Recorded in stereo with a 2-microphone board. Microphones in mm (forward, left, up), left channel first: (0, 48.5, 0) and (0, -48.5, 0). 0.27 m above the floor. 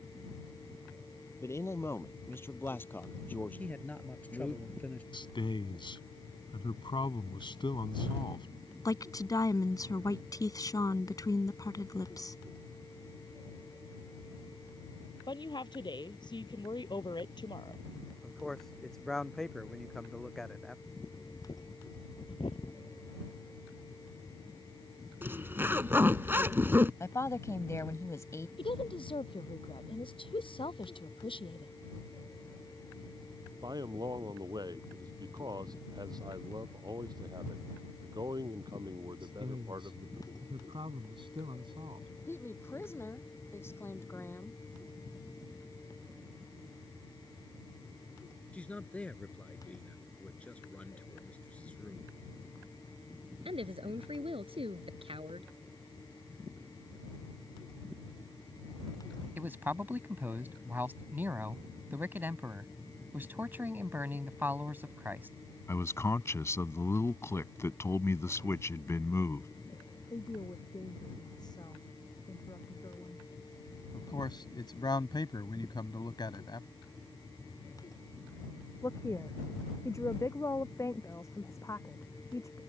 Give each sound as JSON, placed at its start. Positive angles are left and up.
{"t": 1.4, "sound": "a man speaking", "side_deg": 30}
{"t": 3.6, "sound": "a man speaking", "side_deg": 15}
{"t": 5.1, "sound": "a man speaking", "side_deg": 60}
{"t": 8.8, "sound": "a woman speaking", "side_deg": 40}
{"t": 15.3, "sound": "a woman speaking", "side_deg": 50}
{"t": 18.2, "sound": "a man speaking", "side_deg": 5}
{"t": 21.2, "sound": "breathing", "side_deg": 65}
{"t": 25.2, "sound": "a zipper", "side_deg": -20}
{"t": 27.0, "sound": "a woman speaking", "side_deg": 30}
{"t": 28.6, "sound": "a woman speaking", "side_deg": 65}
{"t": 33.5, "sound": "a man speaking", "side_deg": -45}
{"t": 39.2, "sound": "a man speaking", "side_deg": -60}
{"t": 42.3, "sound": "a woman speaking", "side_deg": 25}
{"t": 48.5, "sound": "a man speaking", "side_deg": 15}
{"t": 53.5, "sound": "a woman speaking", "side_deg": -75}
{"t": 59.4, "sound": "a man speaking", "side_deg": -20}
{"t": 65.7, "sound": "a man speaking", "side_deg": 30}
{"t": 70.1, "sound": "a woman speaking", "side_deg": 45}
{"t": 73.9, "sound": "a man speaking", "side_deg": 50}
{"t": 78.8, "sound": "a woman speaking", "side_deg": 30}